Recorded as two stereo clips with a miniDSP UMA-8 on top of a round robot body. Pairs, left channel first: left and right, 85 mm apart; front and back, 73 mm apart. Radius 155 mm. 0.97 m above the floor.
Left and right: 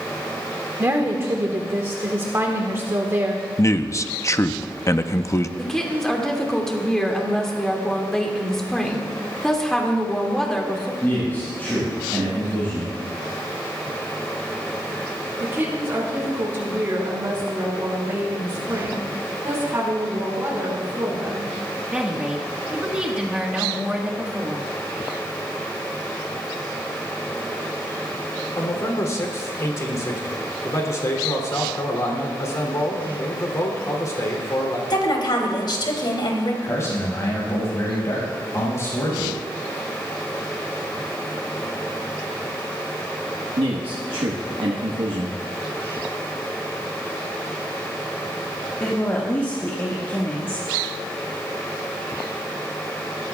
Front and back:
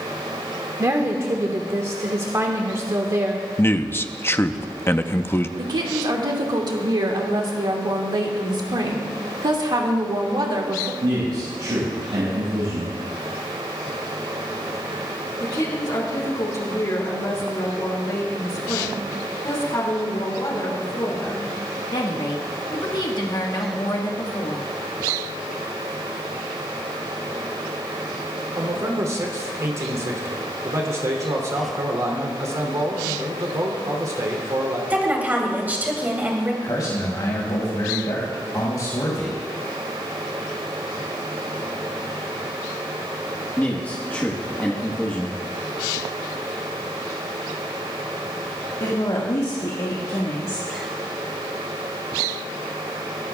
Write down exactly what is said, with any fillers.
Mary attributed this to his finding her still there. News, truth, and a conclusion. The kittens are difficult to rear unless they are born late in the spring, thus having the warm weather before. News, truth, and a conclusion. The kittens are difficult to rear unless they are born late in the spring, thus having the warm weather before them. At any rate, he believed in her no more than before. On November sixth, eighteen sixty, the legislature of South Carolina assembled and gave the vote of the state for election. Governor Cottage took in and Rick Carson and I are both very dark, almost swarthy. News, truth, and a conclusion. It will at least be eight innings.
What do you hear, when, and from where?
0.8 s a woman speaking: 145° right, 1.5 m
3.6 s a man speaking: 50° left, 0.9 m
5.6 s a woman speaking: 175° left, 2.5 m
11.0 s a man speaking: 155° left, 6 m
15.4 s a woman speaking: 25° right, 4.5 m
21.9 s a woman speaking: 10° right, 1.6 m
28.6 s a man speaking: 140° left, 3 m
34.9 s a woman speaking: 115° left, 3.5 m
36.6 s a man speaking: 35° left, 6 m
43.6 s a man speaking: 65° right, 1.4 m
48.8 s a woman speaking: 30° left, 1.9 m